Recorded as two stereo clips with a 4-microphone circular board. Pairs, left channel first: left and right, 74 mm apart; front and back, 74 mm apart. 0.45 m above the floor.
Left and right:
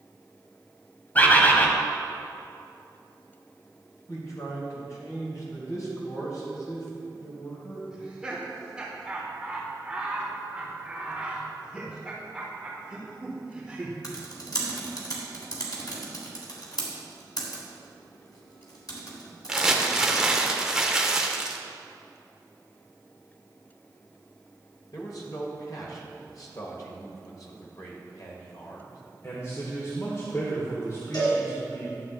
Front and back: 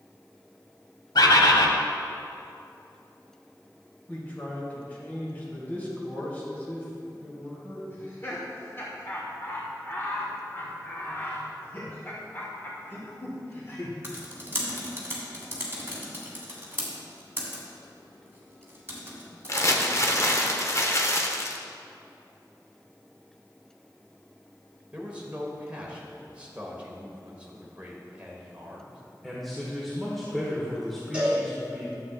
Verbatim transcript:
We try to change the discourse as if it were heard. There was no passion in the stodgy movements of the great head and arms. Hence, it is much better for the species to be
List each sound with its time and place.
1.1 s a bird: 25° left, 1.0 m
4.1 s a man speaking: 65° left, 2.5 m
7.9 s laughter: 20° right, 1.5 m
14.0 s typing on a keyboard: 120° left, 1.8 m
19.5 s crumpling: 10° right, 0.8 m
24.9 s a man speaking: 110° left, 1.3 m
29.2 s a man speaking: 85° left, 1.3 m
31.1 s a cowbell: 110° left, 3.5 m